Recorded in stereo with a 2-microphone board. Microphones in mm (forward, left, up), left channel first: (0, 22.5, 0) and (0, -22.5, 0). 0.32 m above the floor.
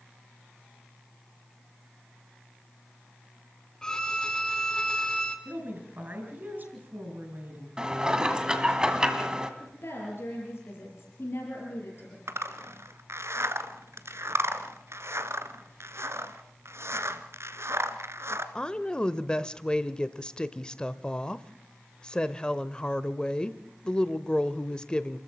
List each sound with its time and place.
3.8 s a violin: 15° left (ahead or behind), 2.0 m
5.5 s a woman speaking: 40° right (ahead or behind), 5 m
7.8 s dishes clattering: 20° right (ahead or behind), 1.9 m
9.6 s a woman speaking: 60° left (ahead or behind), 6.5 m
12.3 s a zipper: 80° right, 1.2 m
18.6 s a woman speaking: 20° left (ahead or behind), 0.8 m